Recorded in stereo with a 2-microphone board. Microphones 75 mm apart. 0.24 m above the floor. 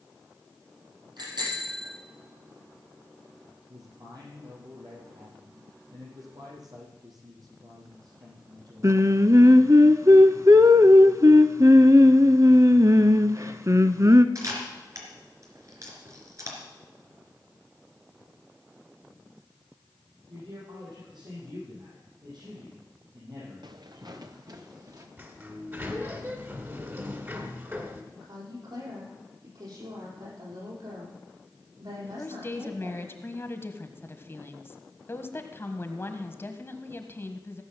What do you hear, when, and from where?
1.2 s a bicycle bell: 70° right (ahead or behind), 6 m
3.7 s a man speaking: 60° right (ahead or behind), 7 m
8.8 s singing: 45° right (ahead or behind), 0.6 m
14.3 s a camera shutter: 45° right (ahead or behind), 3.5 m
20.3 s a man speaking: 70° right (ahead or behind), 7.5 m
23.6 s footsteps: 70° right (ahead or behind), 1.4 m; by 25.1 s 50° right (ahead or behind), 2.5 m
25.2 s a sliding door: 30° right (ahead or behind), 2.5 m
28.1 s a woman speaking: 70° right (ahead or behind), 7.5 m
32.0 s a woman speaking: 35° left (ahead or behind), 1.4 m